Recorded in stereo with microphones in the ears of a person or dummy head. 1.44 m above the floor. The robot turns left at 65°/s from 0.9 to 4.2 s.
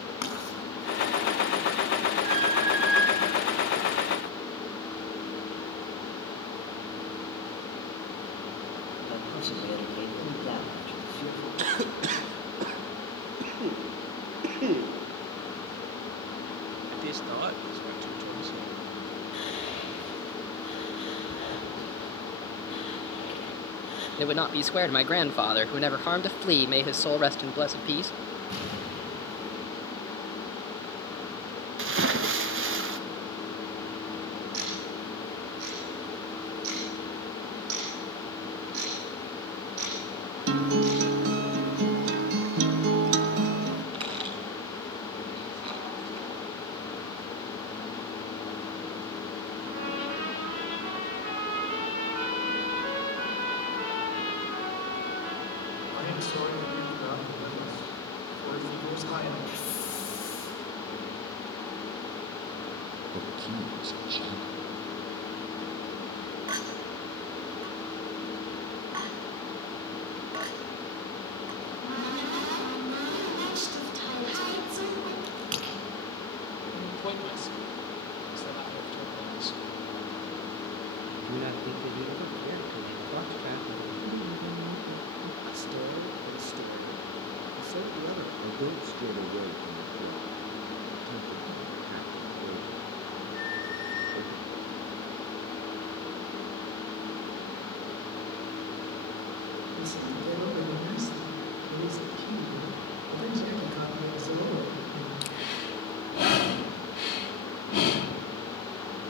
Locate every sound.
0.2 s writing: 60° left (ahead or behind), 5.5 m
2.2 s a squeak: 130° right, 0.6 m; by 3.5 s 150° left, 0.6 m
9.0 s a man speaking: 30° left (ahead or behind), 3 m
11.6 s a cough: 35° right (ahead or behind), 1.3 m
16.9 s a man speaking: 50° right (ahead or behind), 0.7 m
19.3 s whispering: 25° left (ahead or behind), 4 m
24.2 s a man speaking: 25° left (ahead or behind), 0.5 m
28.5 s an explosion: 40° right (ahead or behind), 8 m
31.8 s a splash: 55° right (ahead or behind), 0.6 m
34.5 s ticking: 80° right, 9 m
40.5 s a guitar: 55° right (ahead or behind), 1.0 m
43.9 s a squeak: 20° right (ahead or behind), 8 m
49.6 s a trumpet: 45° right (ahead or behind), 8.5 m
55.9 s a man speaking: 50° left (ahead or behind), 5.5 m
59.5 s a hiss: 35° left (ahead or behind), 3 m
63.1 s a man speaking: 20° right (ahead or behind), 0.9 m
66.5 s a clink: 20° right (ahead or behind), 0.9 m
71.6 s a cupboard door: 80° right, 3 m
75.2 s a crack: 45° right (ahead or behind), 5 m
76.7 s a man speaking: 40° left (ahead or behind), 3 m
81.1 s a man speaking: 55° right (ahead or behind), 1.8 m
84.0 s a woman speaking: 75° right (ahead or behind), 0.6 m
85.5 s a man speaking: 85° right, 1.3 m
88.4 s a man speaking: 55° right (ahead or behind), 0.6 m
93.3 s a squeak: 50° left (ahead or behind), 5.5 m
99.8 s a man speaking: 85° right, 4 m
105.2 s breathing: 60° left (ahead or behind), 1.4 m